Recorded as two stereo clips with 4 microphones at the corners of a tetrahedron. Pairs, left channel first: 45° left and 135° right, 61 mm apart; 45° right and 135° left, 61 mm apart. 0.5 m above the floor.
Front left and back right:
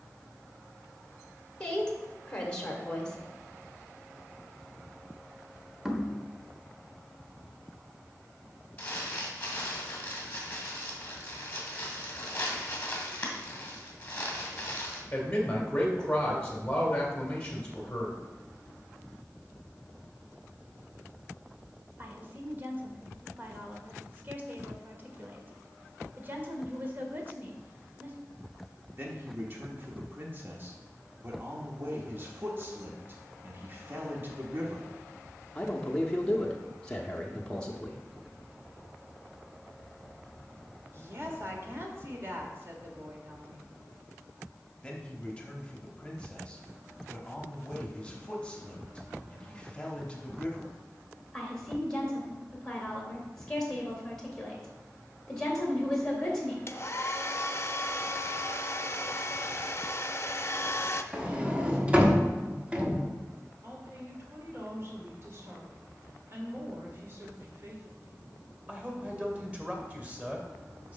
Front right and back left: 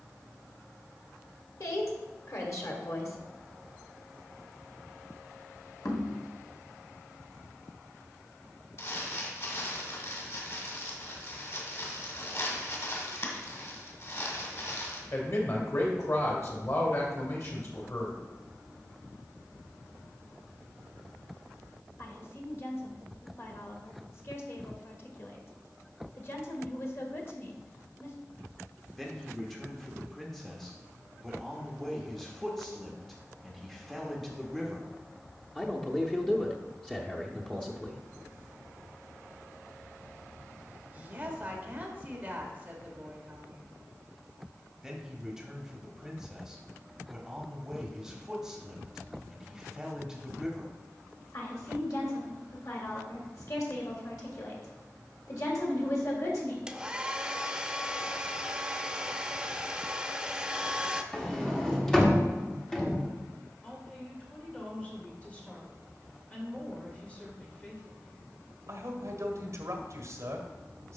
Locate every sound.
1.6 s a woman speaking: 30° right, 1.6 m
5.8 s knocking: 60° right, 1.2 m
8.8 s crumpling: 15° right, 1.9 m
15.1 s a man speaking: 25° right, 2 m
22.0 s a woman speaking: 85° right, 1.4 m
29.0 s a man speaking: 130° right, 1.2 m
35.5 s a man speaking: 5° right, 0.8 m
40.9 s a woman speaking: 165° right, 1.6 m
44.8 s a man speaking: 70° left, 1.2 m
51.3 s a woman speaking: 35° right, 2.5 m
56.7 s a hair dryer: 60° left, 0.5 m
61.1 s a sliding door: 115° right, 1.1 m
63.6 s a woman speaking: 110° right, 2 m
68.7 s a man speaking: 160° left, 1.7 m